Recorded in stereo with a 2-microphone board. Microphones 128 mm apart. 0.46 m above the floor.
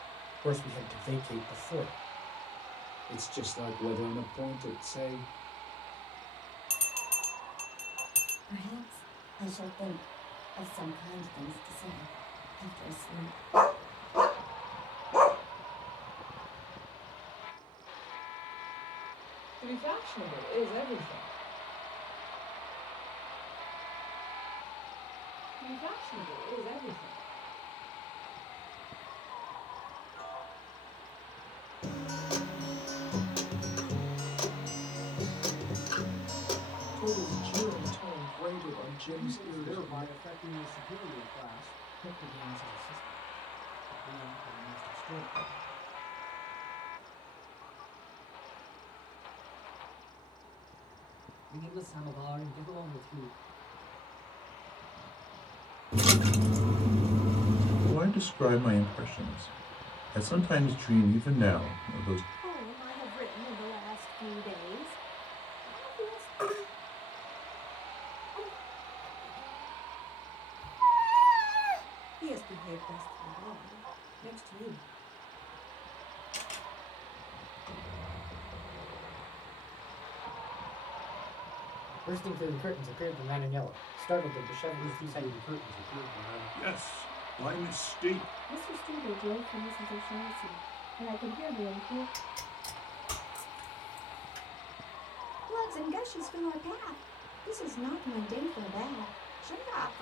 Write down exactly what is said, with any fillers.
Of course, we had to vacate the fort. It's just like weathering a point at, say... Perhaps I shall think of some kind things to say after I sleep. To be fashionable is everything. To be fashionable is everything. Total's jeering tone grated on Jim's ears, thereby affecting the superior class. Pick the gains of the system. The young and most extraordinary. Bring in the samovar and get along with you. Why describe my impressions? I sometimes dream, even now, of those poem I have written in the last few days. He has behaved best for the world, next to you. Bursting through the curtains appeared the man in yellow. Startled, the disheveled descending the curtains appeared the man. Yes, by mistake. Mister Stuber drove from Missus O'Shaughnessy, and I can hear the uncle. Floods and gushes fill our path. This is not my day for a bath. Shut up.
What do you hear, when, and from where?
0.4 s a man speaking: 20° left (ahead or behind), 1.1 m
3.1 s a man speaking: 50° left (ahead or behind), 1.2 m
6.7 s a bell: 60° left (ahead or behind), 1.6 m
8.5 s a woman speaking: 35° left (ahead or behind), 2 m
13.5 s a dog barking: 5° right (ahead or behind), 0.9 m
19.6 s a woman speaking: 55° left (ahead or behind), 1.7 m
25.6 s a woman speaking: 60° left (ahead or behind), 1.7 m
30.1 s a piano: 50° left (ahead or behind), 2 m
31.8 s a guitar: 45° left (ahead or behind), 0.8 m
37.0 s a woman speaking: 45° left (ahead or behind), 1.8 m
39.1 s a man speaking: 35° left (ahead or behind), 1.2 m
42.0 s a man speaking: 55° left (ahead or behind), 2 m
45.4 s a piano: 30° right (ahead or behind), 1.7 m
51.5 s a man speaking: 45° left (ahead or behind), 2 m
55.9 s a splash: 50° right (ahead or behind), 0.6 m
57.8 s a man speaking: 15° left (ahead or behind), 1.0 m
62.3 s a woman speaking: 20° left (ahead or behind), 0.9 m
66.4 s a baby crying: 10° left (ahead or behind), 0.7 m
72.2 s a woman speaking: 20° right (ahead or behind), 1.0 m
76.3 s a camera shutter: 85° left, 1.6 m
77.7 s a squeak: 35° left (ahead or behind), 1.5 m
82.1 s a man speaking: 30° left (ahead or behind), 1.5 m
84.8 s a man speaking: 35° left (ahead or behind), 1.8 m
86.5 s a man speaking: 20° left (ahead or behind), 0.7 m
88.5 s a woman speaking: 45° left (ahead or behind), 1.6 m
92.1 s a pop: 35° left (ahead or behind), 1.8 m
95.5 s a woman speaking: 20° left (ahead or behind), 1.1 m